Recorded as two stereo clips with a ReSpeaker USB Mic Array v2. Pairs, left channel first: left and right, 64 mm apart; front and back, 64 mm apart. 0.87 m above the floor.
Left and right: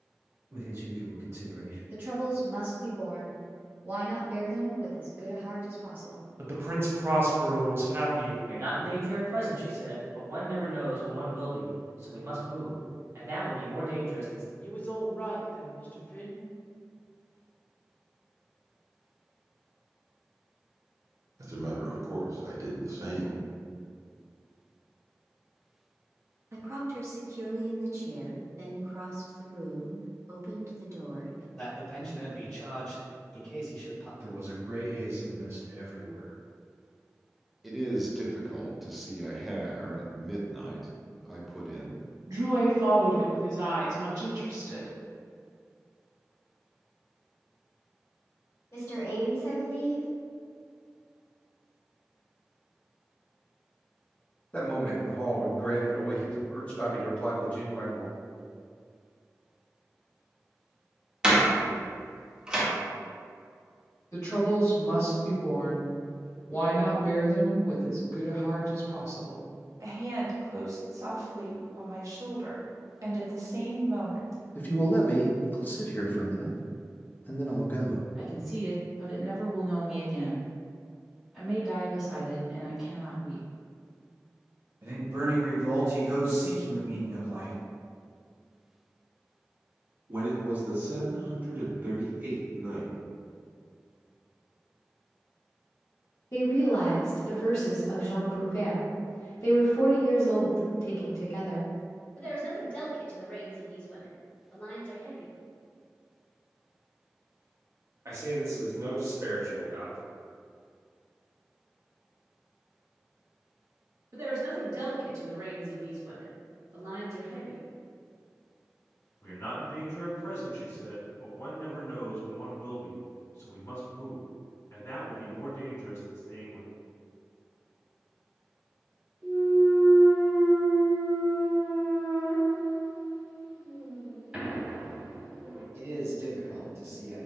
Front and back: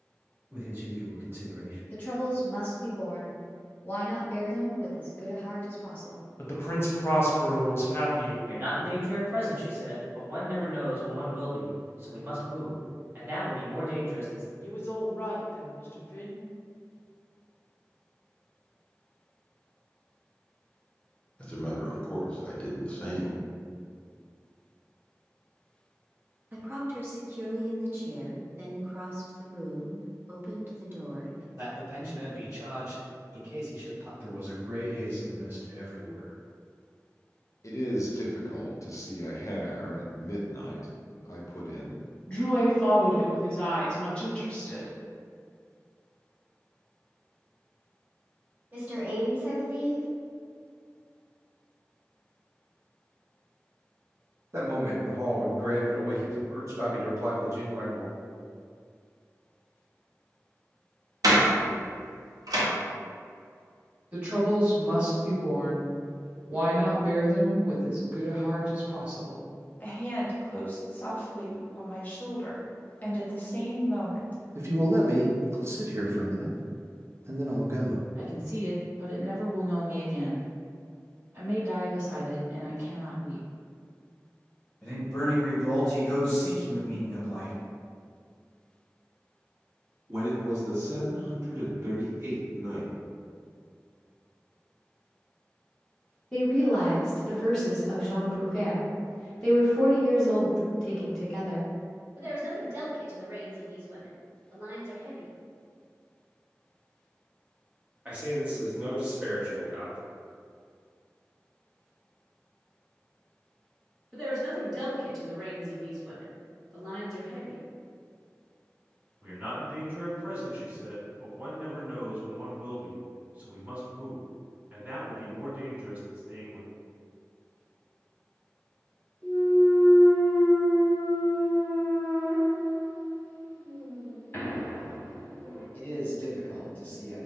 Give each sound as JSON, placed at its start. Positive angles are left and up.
{"t": 0.5, "sound": "a man speaking", "azimuth_deg": -125, "distance_m": 1.6}
{"t": 1.9, "sound": "a woman speaking", "azimuth_deg": -45, "distance_m": 1.1}
{"t": 6.4, "sound": "a man speaking", "azimuth_deg": -45, "distance_m": 0.7}
{"t": 8.4, "sound": "a man speaking", "azimuth_deg": -125, "distance_m": 1.2}
{"t": 14.6, "sound": "a woman speaking", "azimuth_deg": 40, "distance_m": 0.6}
{"t": 21.4, "sound": "a man speaking", "azimuth_deg": -70, "distance_m": 0.8}
{"t": 26.5, "sound": "a woman speaking", "azimuth_deg": -130, "distance_m": 0.8}
{"t": 31.6, "sound": "a man speaking", "azimuth_deg": 155, "distance_m": 1.2}
{"t": 34.2, "sound": "a man speaking", "azimuth_deg": -130, "distance_m": 1.9}
{"t": 37.6, "sound": "a man speaking", "azimuth_deg": 0, "distance_m": 0.6}
{"t": 42.3, "sound": "a woman speaking", "azimuth_deg": -75, "distance_m": 1.8}
{"t": 48.7, "sound": "a woman speaking", "azimuth_deg": 120, "distance_m": 1.6}
{"t": 54.5, "sound": "a man speaking", "azimuth_deg": 150, "distance_m": 0.7}
{"t": 61.2, "sound": "a door slam", "azimuth_deg": -165, "distance_m": 0.7}
{"t": 64.1, "sound": "a woman speaking", "azimuth_deg": 115, "distance_m": 1.7}
{"t": 69.8, "sound": "a woman speaking", "azimuth_deg": -60, "distance_m": 0.8}
{"t": 74.5, "sound": "a man speaking", "azimuth_deg": 145, "distance_m": 0.5}
{"t": 78.2, "sound": "a woman speaking", "azimuth_deg": -165, "distance_m": 1.0}
{"t": 84.8, "sound": "a man speaking", "azimuth_deg": -70, "distance_m": 1.0}
{"t": 90.1, "sound": "a man speaking", "azimuth_deg": -140, "distance_m": 1.6}
{"t": 96.3, "sound": "a woman speaking", "azimuth_deg": 80, "distance_m": 0.8}
{"t": 102.2, "sound": "a woman speaking", "azimuth_deg": 145, "distance_m": 1.2}
{"t": 108.0, "sound": "a man speaking", "azimuth_deg": -115, "distance_m": 1.0}
{"t": 114.1, "sound": "a woman speaking", "azimuth_deg": -90, "distance_m": 1.8}
{"t": 119.2, "sound": "a man speaking", "azimuth_deg": 120, "distance_m": 1.8}
{"t": 129.2, "sound": "a clunk", "azimuth_deg": -25, "distance_m": 0.9}
{"t": 135.7, "sound": "a man speaking", "azimuth_deg": -60, "distance_m": 1.1}